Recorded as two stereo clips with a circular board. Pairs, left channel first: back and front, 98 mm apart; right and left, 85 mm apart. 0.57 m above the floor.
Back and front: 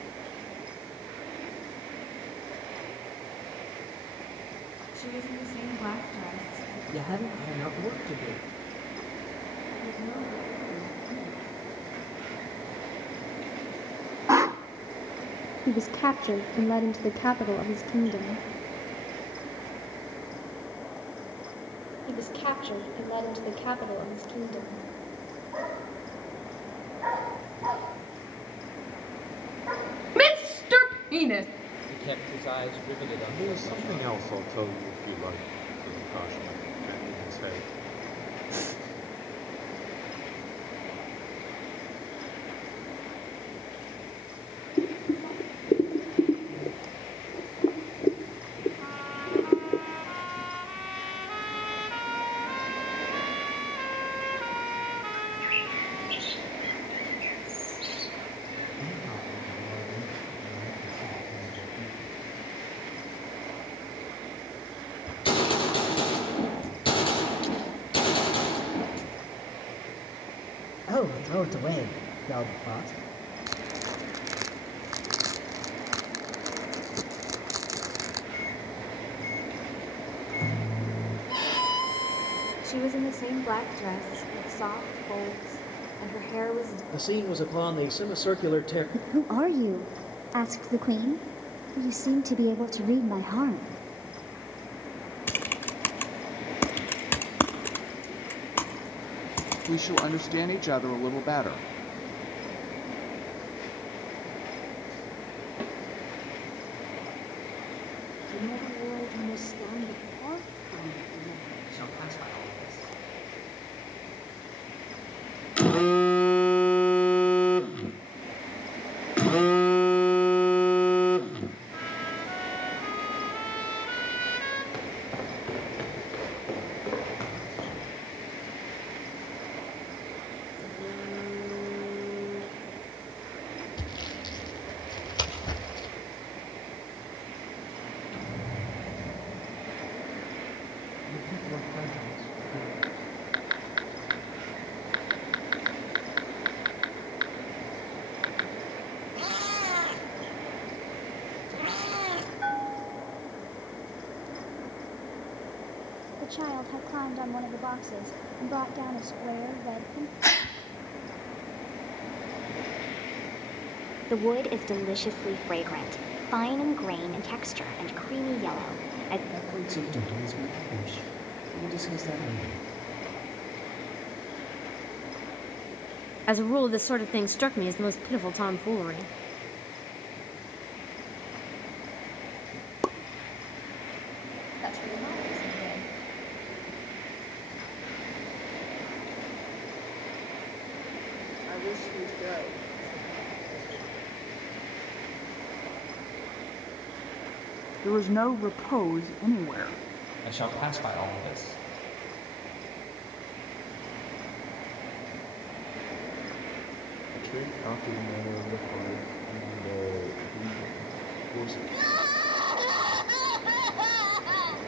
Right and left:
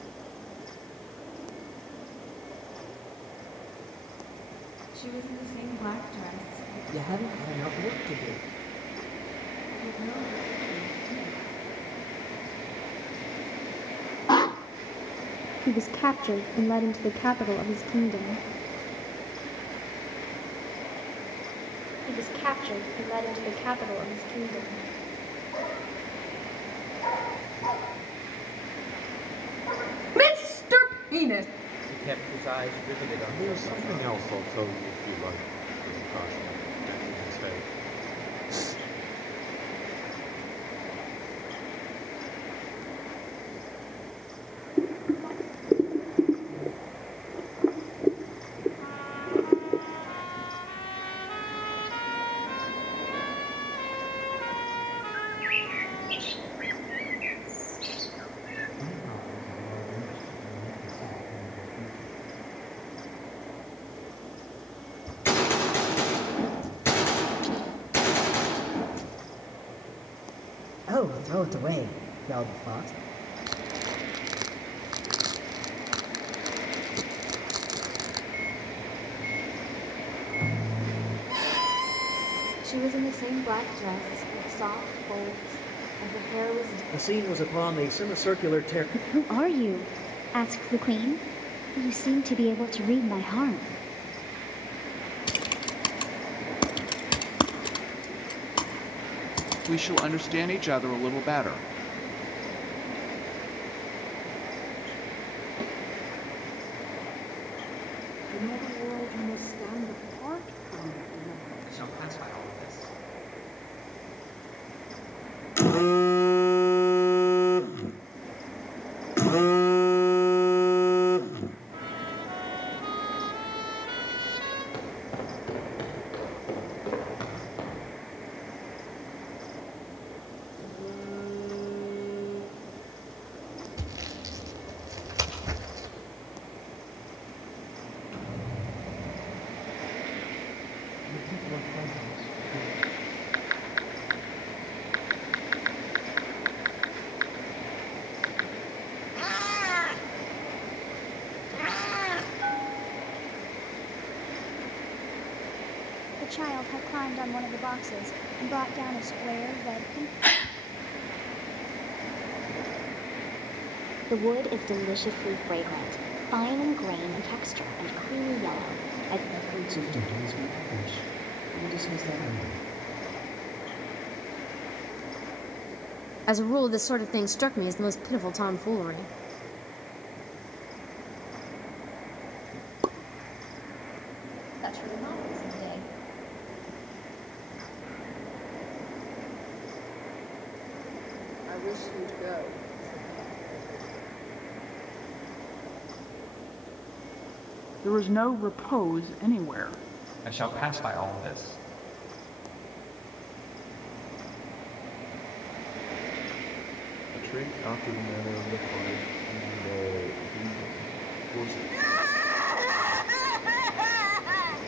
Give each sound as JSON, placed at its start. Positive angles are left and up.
{"t": 4.9, "sound": "a woman speaking", "azimuth_deg": -120, "distance_m": 6.0}
{"t": 6.9, "sound": "a man speaking", "azimuth_deg": 65, "distance_m": 2.0}
{"t": 9.7, "sound": "a woman speaking", "azimuth_deg": -140, "distance_m": 7.0}
{"t": 14.3, "sound": "a whoosh", "azimuth_deg": -60, "distance_m": 0.6}
{"t": 15.7, "sound": "a woman speaking", "azimuth_deg": -135, "distance_m": 1.0}
{"t": 22.1, "sound": "a woman speaking", "azimuth_deg": 165, "distance_m": 3.0}
{"t": 25.5, "sound": "a dog barking", "azimuth_deg": -70, "distance_m": 9.5}
{"t": 30.2, "sound": "a shout", "azimuth_deg": 70, "distance_m": 0.7}
{"t": 31.9, "sound": "a man speaking", "azimuth_deg": 155, "distance_m": 2.0}
{"t": 33.3, "sound": "a man speaking", "azimuth_deg": 50, "distance_m": 1.7}
{"t": 38.5, "sound": "breathing", "azimuth_deg": 60, "distance_m": 0.9}
{"t": 44.8, "sound": "boiling", "azimuth_deg": 180, "distance_m": 1.2}
{"t": 48.8, "sound": "a trumpet", "azimuth_deg": -85, "distance_m": 4.0}
{"t": 55.1, "sound": "a bird", "azimuth_deg": -15, "distance_m": 1.1}
{"t": 58.8, "sound": "a man speaking", "azimuth_deg": -95, "distance_m": 5.0}
{"t": 65.1, "sound": "a gunshot", "azimuth_deg": -150, "distance_m": 6.0}
{"t": 70.9, "sound": "a man speaking", "azimuth_deg": 135, "distance_m": 2.0}
{"t": 73.5, "sound": "tearing paper", "azimuth_deg": 55, "distance_m": 0.5}
{"t": 78.3, "sound": "a microwave", "azimuth_deg": 150, "distance_m": 0.8}
{"t": 81.3, "sound": "a violin", "azimuth_deg": 135, "distance_m": 2.0}
{"t": 82.6, "sound": "a woman speaking", "azimuth_deg": 120, "distance_m": 1.6}
{"t": 86.9, "sound": "a man speaking", "azimuth_deg": -150, "distance_m": 1.6}
{"t": 88.9, "sound": "a woman speaking", "azimuth_deg": -20, "distance_m": 1.2}
{"t": 95.3, "sound": "typing on a keyboard", "azimuth_deg": -115, "distance_m": 1.1}
{"t": 99.7, "sound": "a woman speaking", "azimuth_deg": 175, "distance_m": 0.9}
{"t": 105.6, "sound": "a snare drum", "azimuth_deg": 70, "distance_m": 0.8}
{"t": 108.3, "sound": "a woman speaking", "azimuth_deg": -155, "distance_m": 1.5}
{"t": 111.7, "sound": "a man speaking", "azimuth_deg": -135, "distance_m": 6.5}
{"t": 115.6, "sound": "a phone buzzing", "azimuth_deg": -115, "distance_m": 0.6}
{"t": 121.7, "sound": "a trumpet", "azimuth_deg": 105, "distance_m": 3.0}
{"t": 124.7, "sound": "footsteps", "azimuth_deg": -95, "distance_m": 8.5}
{"t": 130.6, "sound": "a phone buzzing", "azimuth_deg": -65, "distance_m": 8.5}
{"t": 133.8, "sound": "sawing", "azimuth_deg": 140, "distance_m": 1.9}
{"t": 138.1, "sound": "a squeak", "azimuth_deg": 160, "distance_m": 7.0}
{"t": 141.1, "sound": "a man speaking", "azimuth_deg": 105, "distance_m": 3.5}
{"t": 142.8, "sound": "typing on a keyboard", "azimuth_deg": 45, "distance_m": 1.4}
{"t": 149.2, "sound": "a cat meowing", "azimuth_deg": -15, "distance_m": 1.4}
{"t": 152.4, "sound": "a bell", "azimuth_deg": 75, "distance_m": 2.0}
{"t": 156.2, "sound": "a woman speaking", "azimuth_deg": -5, "distance_m": 1.0}
{"t": 160.2, "sound": "a gasp", "azimuth_deg": -145, "distance_m": 1.4}
{"t": 164.1, "sound": "a woman speaking", "azimuth_deg": 95, "distance_m": 1.5}
{"t": 169.3, "sound": "a man speaking", "azimuth_deg": 80, "distance_m": 3.5}
{"t": 176.3, "sound": "a woman speaking", "azimuth_deg": -120, "distance_m": 0.8}
{"t": 182.8, "sound": "a pop", "azimuth_deg": 95, "distance_m": 0.7}
{"t": 184.6, "sound": "a woman speaking", "azimuth_deg": -125, "distance_m": 4.5}
{"t": 191.5, "sound": "a woman speaking", "azimuth_deg": 50, "distance_m": 2.5}
{"t": 197.8, "sound": "a woman speaking", "azimuth_deg": -145, "distance_m": 0.8}
{"t": 200.2, "sound": "a man speaking", "azimuth_deg": -165, "distance_m": 4.5}
{"t": 207.1, "sound": "a man speaking", "azimuth_deg": -150, "distance_m": 2.5}
{"t": 211.7, "sound": "crying", "azimuth_deg": 30, "distance_m": 0.6}